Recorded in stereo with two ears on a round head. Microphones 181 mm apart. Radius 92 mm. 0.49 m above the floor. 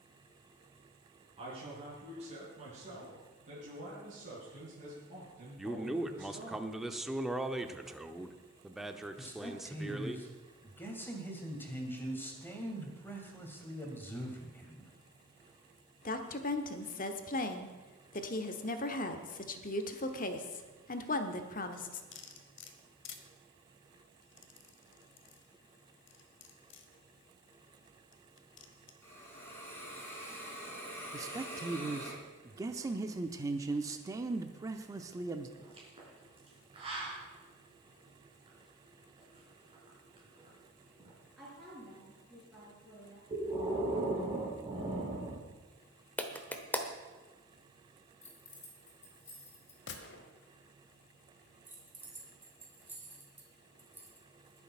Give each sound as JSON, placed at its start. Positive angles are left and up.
{"t": 1.4, "sound": "a man speaking", "side_deg": -30, "distance_m": 5.0}
{"t": 5.6, "sound": "a man speaking", "side_deg": 0, "distance_m": 0.8}
{"t": 9.2, "sound": "a man speaking", "side_deg": 10, "distance_m": 2.5}
{"t": 16.1, "sound": "a woman speaking", "side_deg": 45, "distance_m": 1.1}
{"t": 22.1, "sound": "cutlery clinking", "side_deg": 60, "distance_m": 1.3}
{"t": 29.0, "sound": "a hiss", "side_deg": 15, "distance_m": 3.5}
{"t": 31.1, "sound": "a man speaking", "side_deg": -15, "distance_m": 0.7}
{"t": 35.6, "sound": "a pop", "side_deg": -30, "distance_m": 5.0}
{"t": 41.4, "sound": "a woman speaking", "side_deg": 0, "distance_m": 7.0}
{"t": 43.3, "sound": "breathing", "side_deg": -20, "distance_m": 3.5}
{"t": 46.2, "sound": "a clap", "side_deg": 10, "distance_m": 1.3}
{"t": 48.2, "sound": "keys jangling", "side_deg": 30, "distance_m": 3.0}
{"t": 49.9, "sound": "a gunshot", "side_deg": 55, "distance_m": 1.2}
{"t": 51.7, "sound": "keys jangling", "side_deg": -10, "distance_m": 3.0}